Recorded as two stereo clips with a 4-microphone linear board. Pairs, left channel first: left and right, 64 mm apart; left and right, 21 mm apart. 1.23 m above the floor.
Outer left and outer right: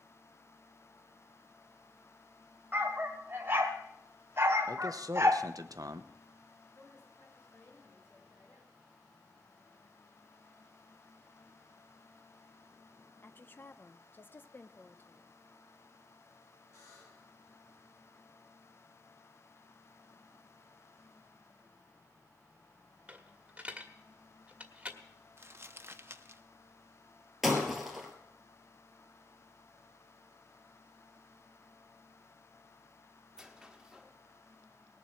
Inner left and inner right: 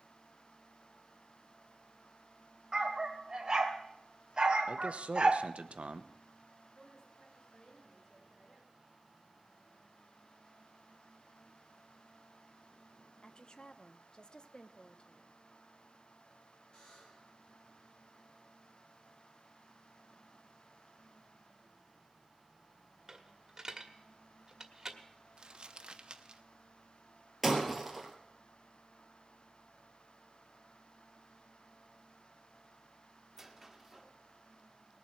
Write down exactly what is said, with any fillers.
I guess so, assented Tom. After traveling, just a spoonful or two.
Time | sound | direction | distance
2.7 | a dog barking | 30° right (ahead or behind) | 2.5 m
4.7 | a man speaking | 70° right (ahead or behind) | 0.9 m
6.7 | a woman speaking | 35° left (ahead or behind) | 4.5 m
13.2 | a woman speaking | 35° left (ahead or behind) | 0.9 m
16.7 | a buzzer | 40° left (ahead or behind) | 8.5 m
23.1 | a dropped coin | 20° right (ahead or behind) | 1.3 m
25.4 | crumpling | 40° right (ahead or behind) | 0.7 m
27.4 | breaking glass | centre (ahead or behind) | 2.5 m
33.3 | a squeak | 10° right (ahead or behind) | 1.3 m